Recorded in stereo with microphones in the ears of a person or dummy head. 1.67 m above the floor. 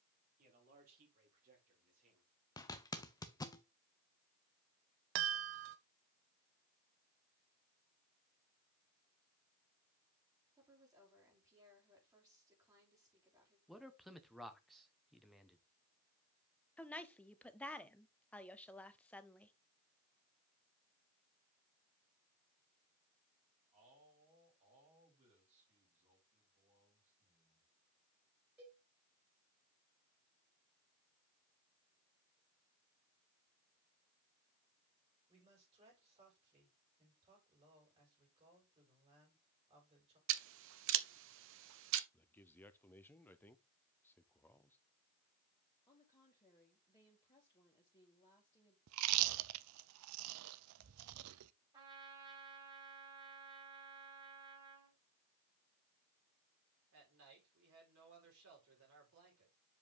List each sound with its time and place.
0.4 s a man speaking: 50° right (ahead or behind), 4.5 m; by 2.2 s 45° right (ahead or behind), 3 m
2.6 s a zipper: 20° left (ahead or behind), 0.7 m
5.2 s a chime: 55° right (ahead or behind), 0.8 m
10.6 s a woman speaking: 20° right (ahead or behind), 3.5 m
13.7 s a man speaking: 5° left (ahead or behind), 0.7 m
16.8 s a woman speaking: 10° left (ahead or behind), 0.9 m
23.7 s a man speaking: 40° right (ahead or behind), 5 m
28.6 s a cowbell: 10° right (ahead or behind), 3 m
35.3 s a man speaking: 30° right (ahead or behind), 5 m
40.3 s scissors: 65° right (ahead or behind), 0.7 m
42.1 s a man speaking: 10° left (ahead or behind), 0.5 m
45.9 s a woman speaking: 25° left (ahead or behind), 1.8 m
48.9 s chewing: 80° right, 0.5 m
51.7 s a trumpet: 25° right (ahead or behind), 4.5 m
56.9 s a man speaking: 75° right (ahead or behind), 4 m